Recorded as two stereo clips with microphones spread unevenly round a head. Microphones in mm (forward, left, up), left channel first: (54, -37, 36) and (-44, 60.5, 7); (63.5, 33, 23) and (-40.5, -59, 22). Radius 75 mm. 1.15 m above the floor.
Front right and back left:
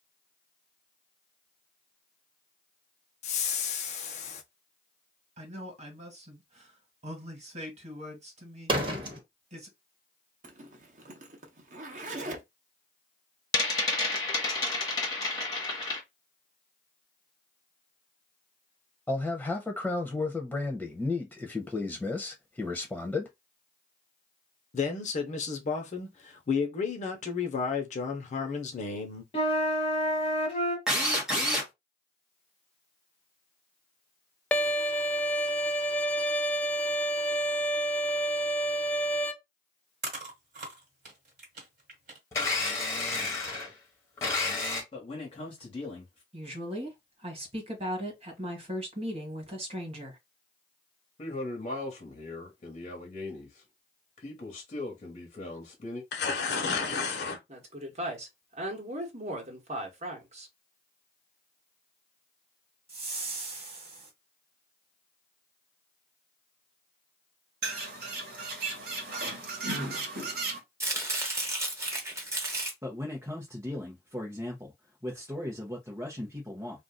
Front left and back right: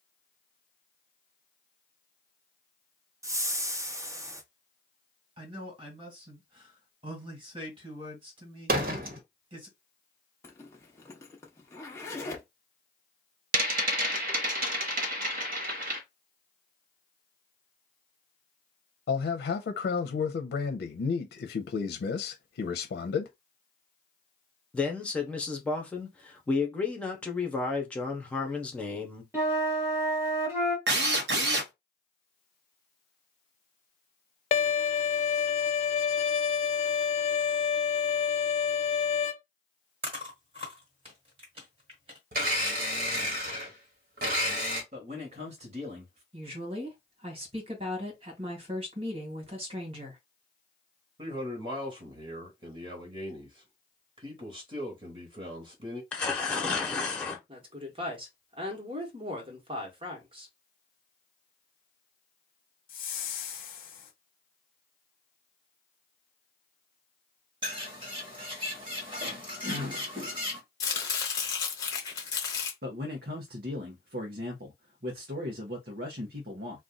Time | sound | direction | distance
3.2 | a whoosh | 80° right | 0.7 m
5.4 | a man speaking | 165° left | 1.6 m
8.7 | a door slam | 170° right | 1.1 m
10.4 | a zipper | 110° left | 0.7 m
13.5 | a rattle | 110° right | 1.5 m
19.1 | a man speaking | 35° left | 0.6 m
24.7 | a man speaking | 35° right | 0.8 m
29.3 | a flute | 70° right | 1.4 m
30.9 | a drill | 140° right | 0.8 m
34.5 | a violin | 45° left | 0.6 m
40.0 | chewing | 170° left | 1.5 m
42.3 | a blender | 115° right | 1.4 m
44.9 | a man speaking | 100° right | 1.2 m
46.3 | a woman speaking | 175° left | 1.5 m
51.2 | a man speaking | 95° right | 1.2 m
56.1 | tearing paper | 40° right | 0.9 m
57.5 | a woman speaking | 170° left | 1.2 m
62.9 | a whoosh | 95° left | 1.2 m
67.6 | a bird | 160° left | 1.3 m
70.8 | chopping | 60° left | 0.9 m
72.8 | a man speaking | 155° right | 0.7 m